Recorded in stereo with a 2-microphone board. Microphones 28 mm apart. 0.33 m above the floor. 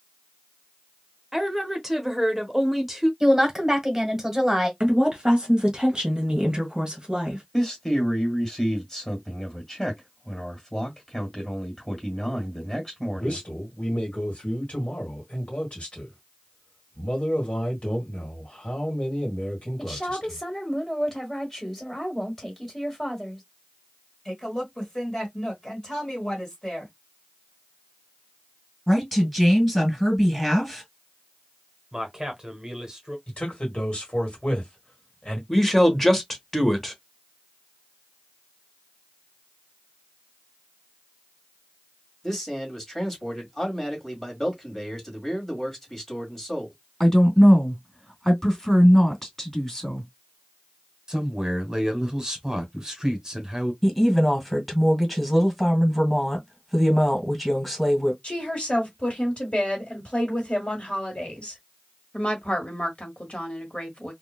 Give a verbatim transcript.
I remember to have heard of only two. He will not come back again until July. And what fastens attention in the intercourse of life? This theory received something of a check when our flock counted only twenty-nine the next morning. Bristol we may go through tomorrow, and Gloucester. Mother of I don't know how many American Gloucester. It shall be sun or moon or whatever I choose, or I won't take you to your father's. Take a look within that nook and tell me what is there. Write to James on her behalf? My captain, Melistro. He took the dose forthwith, and we shall just do it. This sand was transported automatically by belt conveyors to the rear of the works to be stored and sold. I don't know. I prefer not to do so. Somewhere lay a little spot of streets and houses. He even offered to mortgage his little farm in Vermont for the amount which young Slave Whip. She herself put him to bed and played with him on holidays. For my part, remarked Uncle John in a grave voice,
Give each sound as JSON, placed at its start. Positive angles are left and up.
{"t": 1.3, "sound": "a woman speaking", "side_deg": -10, "distance_m": 0.8}
{"t": 3.2, "sound": "a woman speaking", "side_deg": -20, "distance_m": 1.1}
{"t": 4.8, "sound": "a woman speaking", "side_deg": -35, "distance_m": 1.6}
{"t": 7.5, "sound": "a man speaking", "side_deg": 10, "distance_m": 1.8}
{"t": 13.1, "sound": "a man speaking", "side_deg": 40, "distance_m": 1.6}
{"t": 19.8, "sound": "a woman speaking", "side_deg": 10, "distance_m": 1.7}
{"t": 24.2, "sound": "a woman speaking", "side_deg": 25, "distance_m": 1.8}
{"t": 28.9, "sound": "a woman speaking", "side_deg": -5, "distance_m": 2.0}
{"t": 31.9, "sound": "a man speaking", "side_deg": -25, "distance_m": 1.1}
{"t": 33.3, "sound": "a man speaking", "side_deg": 40, "distance_m": 1.7}
{"t": 35.5, "sound": "a man speaking", "side_deg": 5, "distance_m": 0.8}
{"t": 42.2, "sound": "a man speaking", "side_deg": 10, "distance_m": 1.8}
{"t": 47.0, "sound": "a woman speaking", "side_deg": 15, "distance_m": 2.5}
{"t": 51.1, "sound": "a man speaking", "side_deg": -30, "distance_m": 1.1}
{"t": 53.8, "sound": "a woman speaking", "side_deg": 0, "distance_m": 1.8}
{"t": 58.2, "sound": "a woman speaking", "side_deg": 35, "distance_m": 2.0}
{"t": 62.1, "sound": "a woman speaking", "side_deg": 40, "distance_m": 1.2}